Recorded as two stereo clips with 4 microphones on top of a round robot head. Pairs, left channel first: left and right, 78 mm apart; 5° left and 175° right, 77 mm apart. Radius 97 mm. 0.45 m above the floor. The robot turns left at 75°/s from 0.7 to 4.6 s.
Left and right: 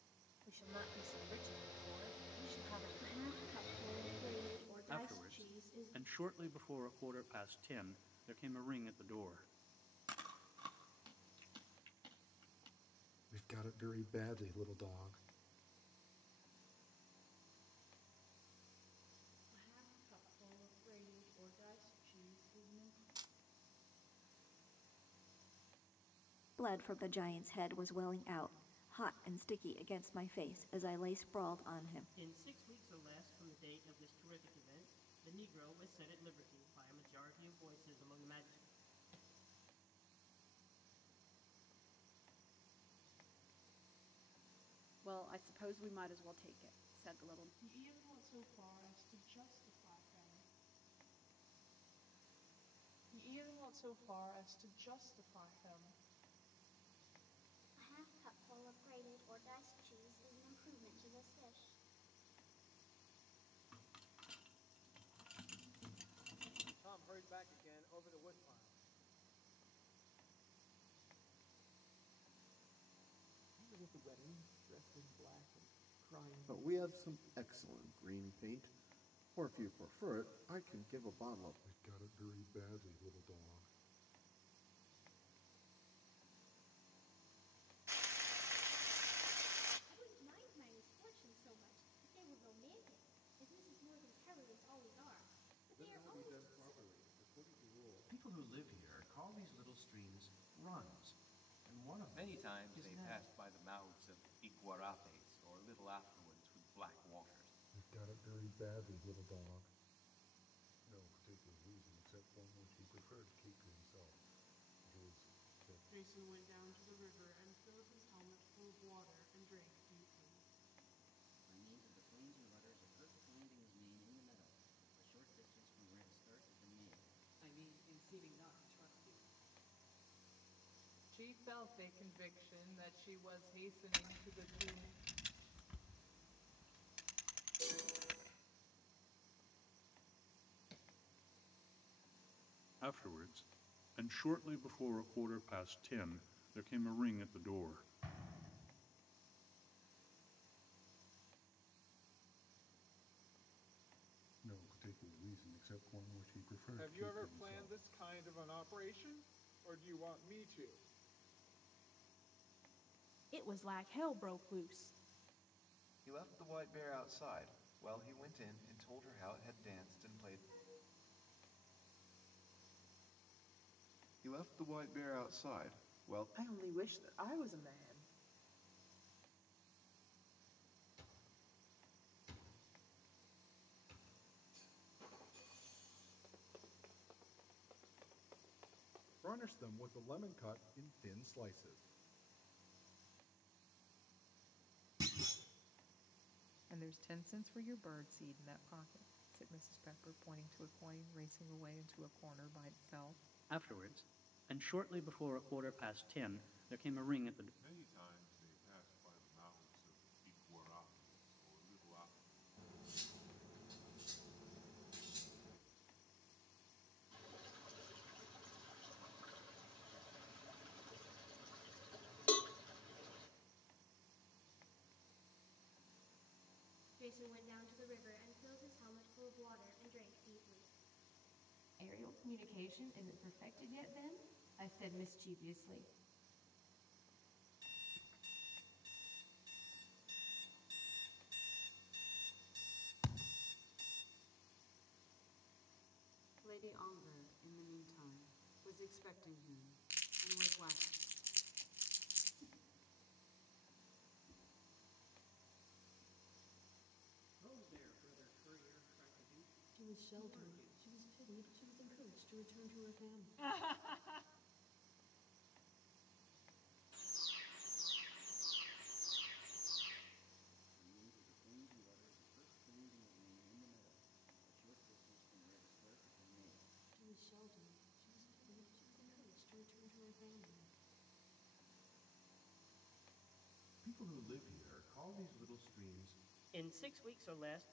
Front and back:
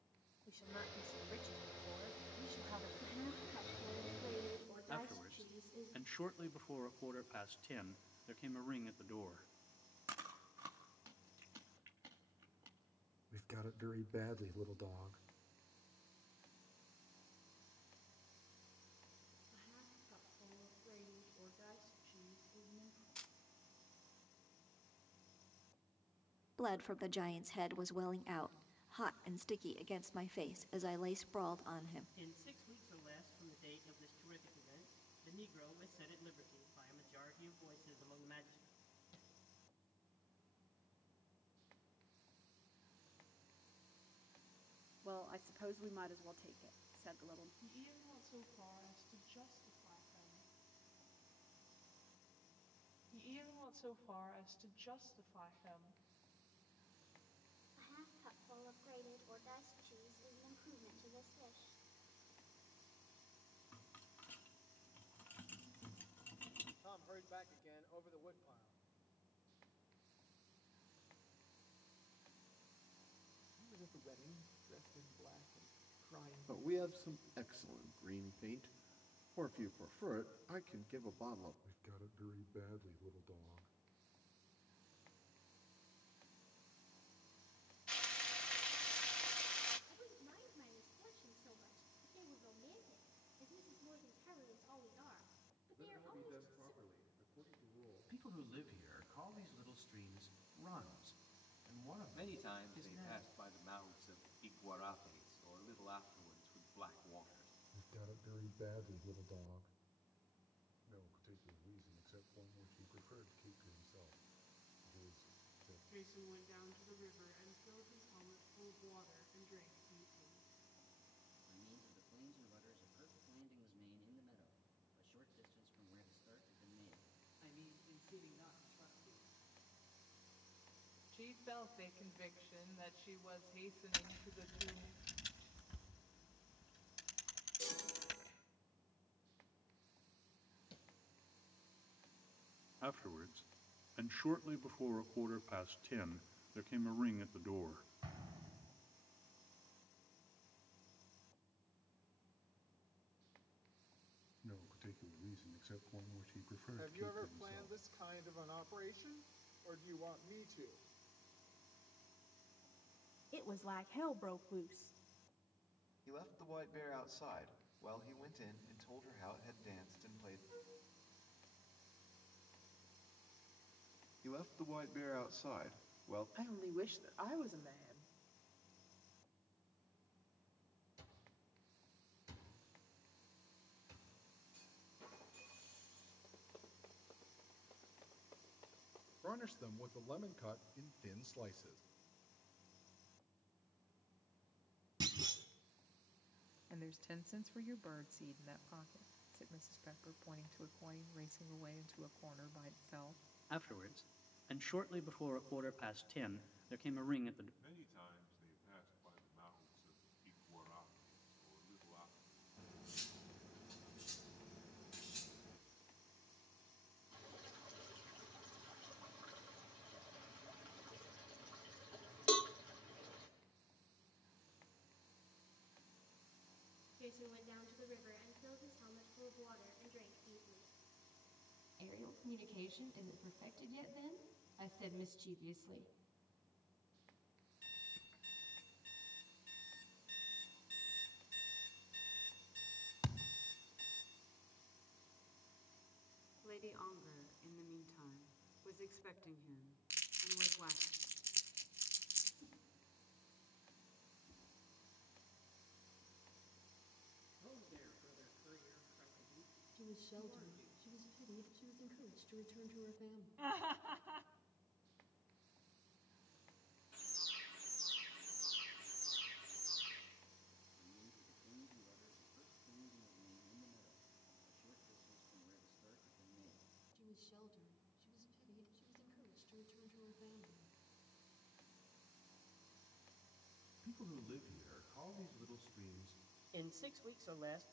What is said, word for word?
We should not consume rich meat before. We should have it for dinner. Popcorn, grape, or diced Afterwards, cheese is... and shortly before a quarter past ten, there came a ring at the door. We've got it very badly, little dog. A half cupful of grape or diced cheese seasoning. Blood from the giant's head was welling out, hot and sticky against my face as I lay sprawled on him. In six weeks or less from the date of this terrific event, the Negro was set at liberty by a majority of voices among the magistrates. Well, I suppose we might as well take it, said the little... He even went so far as to justify them. He even went so far as to justify him. A half cupful of grated or diced cheese is an improvement to this dish. Tom hurried back again over the woodpile. He was at the wedding, dressed in black and crying. But we have some excellent green paint. Or if you prefer it, I can give a bottle of... We've got it very badly, little dog. I wouldn't mind my misfortune so much if they were romantic, as Missus Morgan Carolyn's always are. But they are always... done properly, according to rules. People who live here call these little streams runs. And one of Many times they now. passed by the mouths of iguarapes, or little affluents with black waters. We've got it very badly, little dog. No particular reason, except one which he preferred to keep to himself, which is that... Jason went down to the river and filled his helmet full of water and drank deeply. By means of the flames and rudders, a perfect landing was made in the meadow, a short distance from where the start had been made. I mean, in seeming not to trust you. She felt a conviction that she was hastening to the tomb. Afterwards, and shortly before a quarter past ten, there came a ring at the door. No particular reason, except one which he preferred to keep to himself. Have you ever planned this kind of an operation? Or do you want me to? It was like hell broke loose. He left the white bear outside, while he went in and told her how it had danced and played. He left the white bear outside, well... I only wish that I was a man. Garnish them with the lemon cut in thin slices. And there's ten cents for your bird seed in that pocket, said Missus Pepper, pointing to a coin racing away into a corner by itself. Afterwards, and shortly before a quarter past ten, there came a ring at the door. Many times they passed by the mouths of iguarapes, or little affluents. Jason went down to the river and filled his helmet full of water and drank deeply. Aerial communication isn't perfected yet, then? I said mischievously. Lady Onger, in the meantime, was expecting him, and was waxing. Oh, there, brother courier, cried the Duke. She was sheltered, she was pitied, she was encouraged to return to her family. By means of the flames and rudders, a perfect landing was made in the meadow, a short distance from where the start had been made. She was sheltered, she was pitied, she was encouraged to return to her family. People who live here call these little streams... In six weeks or less...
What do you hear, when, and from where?
0.5 s a woman speaking: 45° right, 1.9 m; by 2.9 s 150° left, 1.9 m
3.0 s a woman speaking: 10° left, 9.5 m; by 5.9 s 110° right, 9.5 m
4.9 s a man speaking: 55° right, 0.8 m
10.1 s chewing: 115° right, 2 m
13.3 s a man speaking: 170° right, 1.1 m
19.5 s a woman speaking: 70° right, 9 m
23.1 s a camera shutter: 75° right, 0.7 m
26.6 s a woman speaking: 95° left, 0.8 m
32.2 s a man speaking: 60° right, 6 m
39.1 s tapping: 30° right, 2.5 m
45.0 s a woman speaking: 150° right, 0.8 m
47.6 s a woman speaking: 85° right, 6.5 m
53.1 s a woman speaking: 70° right, 3 m
57.8 s a woman speaking: 125° right, 2.5 m
63.7 s a rattle: 20° right, 1.0 m
66.8 s a man speaking: 35° left, 1.8 m
73.6 s a man speaking: 85° right, 1.2 m
76.5 s a man speaking: 110° right, 0.9 m
81.6 s a man speaking: 155° right, 1.3 m
87.9 s frying: 65° right, 1.6 m
89.9 s a woman speaking: 100° right, 7.5 m
95.7 s a man speaking: 100° right, 6 m
98.1 s a man speaking: 95° right, 4.5 m
102.1 s a man speaking: 20° right, 2.5 m
107.7 s a man speaking: 150° right, 1.6 m
110.9 s a man speaking: 135° right, 2.5 m
115.9 s a woman speaking: 70° right, 5.5 m
121.5 s a man speaking: 95° right, 5 m
127.4 s a man speaking: 100° right, 9.5 m
131.1 s a woman speaking: 65° right, 2.5 m
133.9 s a camera shutter: 20° right, 3.5 m
137.6 s a chime: 65° right, 9.5 m
140.7 s tapping: 5° right, 1.8 m
142.8 s a man speaking: 175° right, 0.7 m
148.0 s an explosion: 140° right, 3 m
154.4 s a man speaking: 80° left, 1.5 m
156.8 s a woman speaking: 150° right, 1.1 m
163.3 s a woman speaking: 10° left, 0.9 m
166.1 s a man speaking: 20° right, 3 m
170.5 s a flute: 150° right, 0.8 m
174.2 s a man speaking: 45° right, 1.3 m
176.3 s a woman speaking: 120° right, 1.4 m
181.0 s an alarm clock: 125° right, 6 m
184.5 s a clunk: 105° right, 6.5 m
186.2 s running footsteps: 40° right, 3 m; by 189.1 s 35° right, 4.5 m
189.2 s a man speaking: 75° left, 1.2 m
195.0 s a clunk: 140° right, 0.9 m
196.7 s a woman speaking: 125° right, 0.8 m
203.5 s a man speaking: 55° right, 0.8 m
207.6 s a man speaking: 60° right, 4.5 m
212.6 s cutlery clinking: 80° right, 2.5 m
217.1 s dripping: 100° right, 6 m
222.3 s a cowbell: 65° left, 1.0 m
227.0 s a woman speaking: 95° right, 7.5 m
231.8 s a woman speaking: 145° right, 4 m
237.6 s an alarm clock: 65° right, 3 m
243.0 s a thud: 40° left, 1.0 m
246.4 s a woman speaking: 60° left, 2.0 m
249.9 s crumpling: 135° right, 1.1 m
252.4 s a whoosh: 120° right, 6.5 m
257.4 s a man speaking: 85° right, 6.5 m
259.8 s a woman speaking: 40° right, 7 m
263.4 s laughter: 150° left, 1.4 m
266.9 s an alarm: 70° right, 9.5 m
270.8 s a man speaking: 80° right, 7.5 m
276.9 s a woman speaking: 30° right, 4.5 m
283.8 s a man speaking: 90° right, 4 m
286.5 s a man speaking: 170° right, 1.2 m